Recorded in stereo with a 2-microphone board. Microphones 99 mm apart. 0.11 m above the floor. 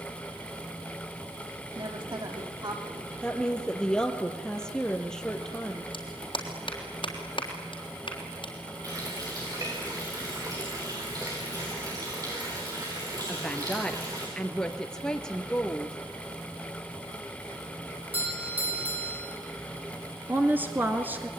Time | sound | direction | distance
1.8 | a woman speaking | 60° right (ahead or behind) | 7 m
3.2 | a woman speaking | 10° left (ahead or behind) | 2.5 m
5.9 | a clap | 65° left (ahead or behind) | 3.5 m
8.8 | a running tap | 40° right (ahead or behind) | 8 m
13.3 | a woman speaking | 10° left (ahead or behind) | 1.8 m
18.1 | a doorbell | 20° right (ahead or behind) | 6.5 m
20.3 | a woman speaking | 20° right (ahead or behind) | 1.1 m